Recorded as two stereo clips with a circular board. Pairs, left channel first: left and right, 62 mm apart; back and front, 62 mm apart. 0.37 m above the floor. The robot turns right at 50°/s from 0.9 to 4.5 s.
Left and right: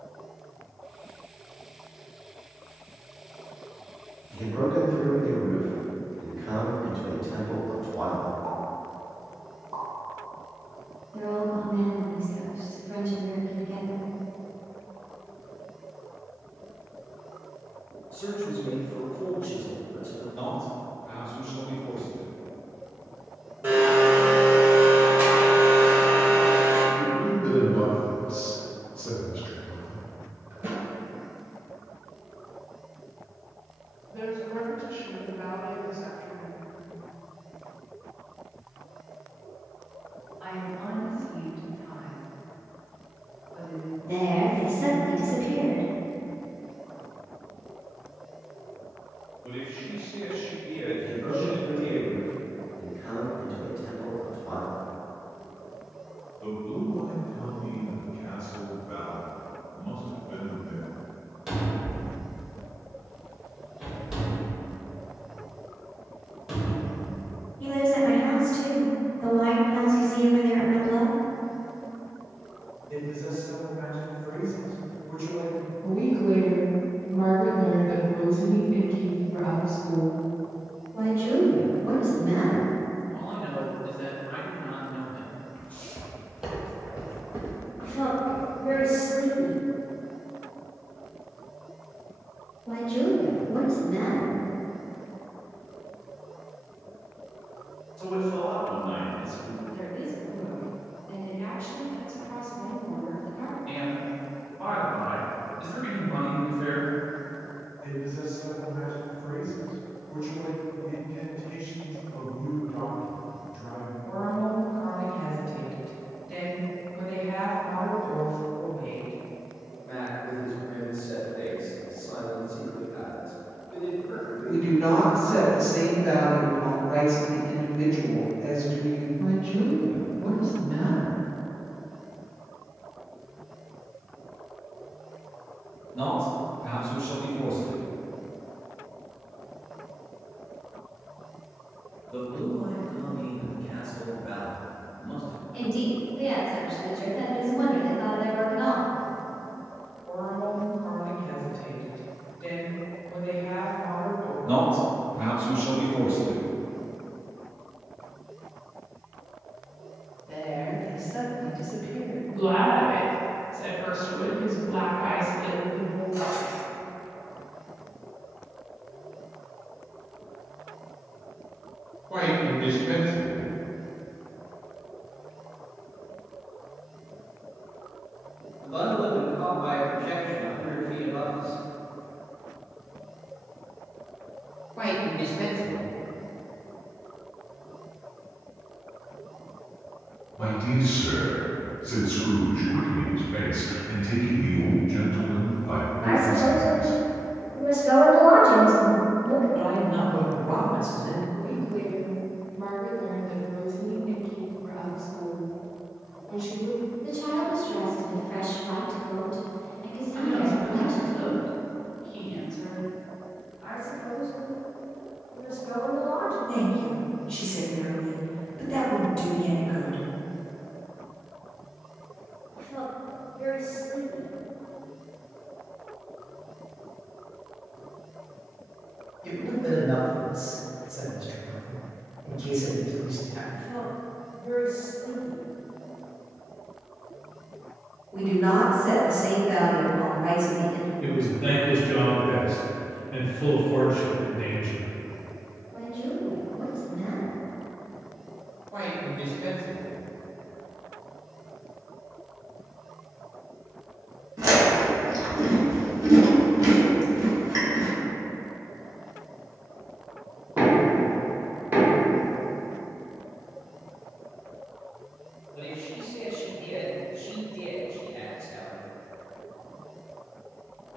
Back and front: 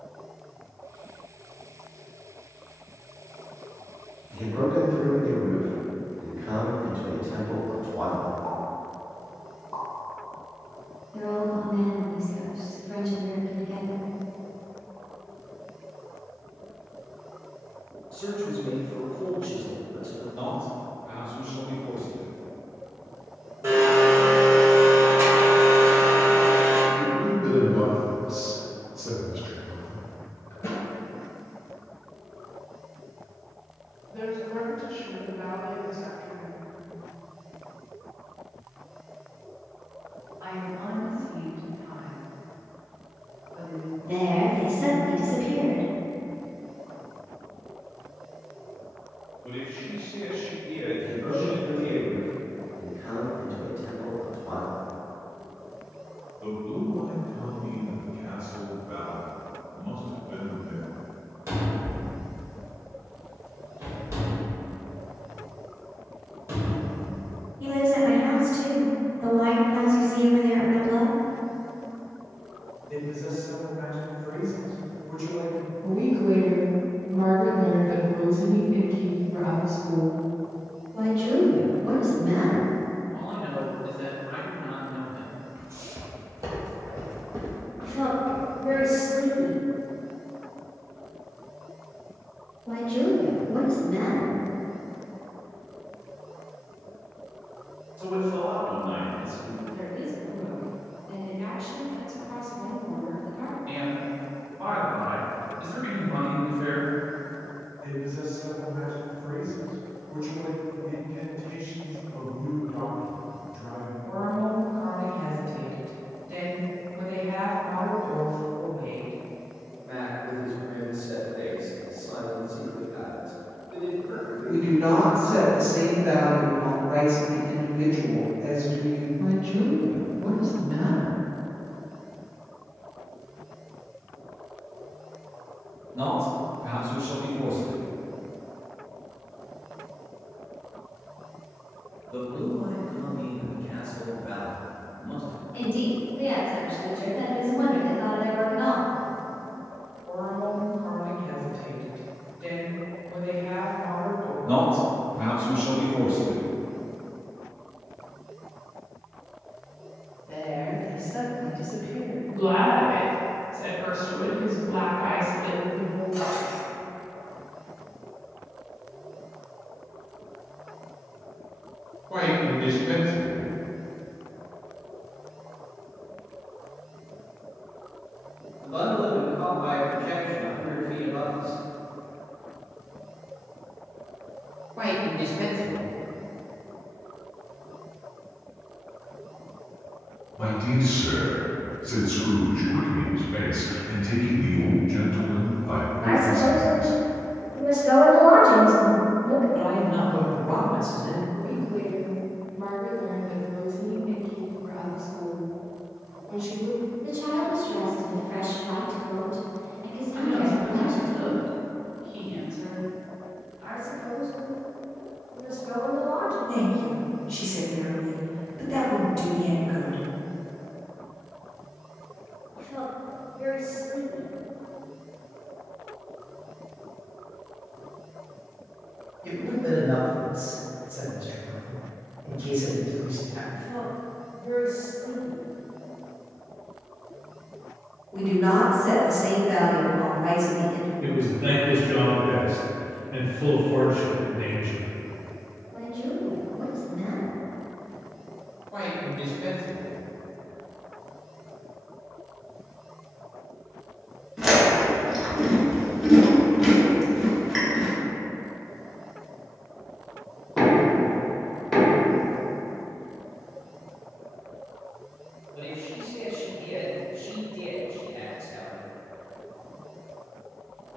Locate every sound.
4.3 s a man speaking: 10° right, 0.8 m; by 8.3 s straight ahead, 0.8 m
8.4 s a pop: 120° right, 0.7 m
11.1 s a woman speaking: 90° right, 1.2 m
18.1 s a man speaking: 130° left, 1.3 m
20.3 s a man speaking: 20° left, 1.2 m
23.6 s a blender: 40° right, 0.6 m
26.9 s a man speaking: 75° left, 0.9 m
30.5 s a thud: 140° right, 0.7 m
34.1 s a woman speaking: 105° right, 1.1 m
40.4 s a woman speaking: 15° right, 1.7 m
44.0 s a woman speaking: 55° right, 1.7 m
49.4 s a man speaking: 130° right, 1.4 m
51.0 s a man speaking: 10° right, 1.8 m
56.3 s a man speaking: 30° left, 1.4 m
61.5 s a cupboard door: 10° right, 0.7 m
67.6 s a woman speaking: 30° left, 1.7 m
72.9 s a man speaking: 90° right, 1.6 m
75.8 s a woman speaking: 25° left, 1.8 m
80.9 s a woman speaking: 70° right, 1.6 m
83.1 s a man speaking: 105° left, 0.8 m
85.5 s footsteps: 35° left, 0.5 m; by 88.8 s 45° right, 1.8 m
87.8 s a woman speaking: 85° left, 0.9 m
92.7 s a woman speaking: 135° left, 0.8 m
98.0 s a man speaking: 20° left, 1.0 m
99.6 s a woman speaking: 100° left, 1.1 m
103.7 s a man speaking: 5° right, 1.1 m
107.8 s a man speaking: 40° right, 1.9 m
114.0 s a woman speaking: 10° right, 1.3 m
119.8 s a man speaking: 60° left, 1.2 m
124.5 s a woman speaking: 5° left, 1.8 m
129.2 s a woman speaking: 45° right, 1.1 m
135.9 s a man speaking: 25° left, 1.7 m
142.1 s a man speaking: 150° left, 0.8 m
145.5 s a woman speaking: 160° left, 1.1 m
150.1 s a woman speaking: 55° left, 1.0 m
154.4 s a man speaking: 40° right, 1.6 m
160.2 s a woman speaking: 175° right, 0.8 m
162.3 s a woman speaking: 15° right, 1.4 m
166.1 s a drawer: 100° right, 1.4 m
172.1 s a man speaking: 60° right, 0.8 m
178.6 s a man speaking: 155° left, 1.4 m
184.8 s a man speaking: 35° left, 1.0 m
190.4 s a man speaking: 130° left, 1.2 m
196.0 s a woman speaking: 60° right, 1.6 m
199.5 s a woman speaking: 115° right, 0.9 m
201.3 s a woman speaking: 5° right, 1.0 m
207.0 s a woman speaking: 30° left, 1.9 m
210.2 s a woman speaking: 40° left, 0.8 m
213.6 s a woman speaking: 50° right, 1.8 m
216.5 s a woman speaking: 115° left, 1.4 m
222.6 s a woman speaking: 115° left, 1.1 m
229.2 s a man speaking: 20° right, 1.0 m
233.5 s a woman speaking: 30° right, 1.9 m
238.1 s a woman speaking: 70° right, 1.1 m
241.0 s a man speaking: 30° left, 1.5 m
245.7 s a woman speaking: 40° right, 0.9 m
248.7 s a man speaking: 60° right, 1.5 m
254.4 s chewing: 85° right, 0.8 m
260.6 s knocking: 100° right, 0.7 m
265.5 s a man speaking: 140° left, 1.2 m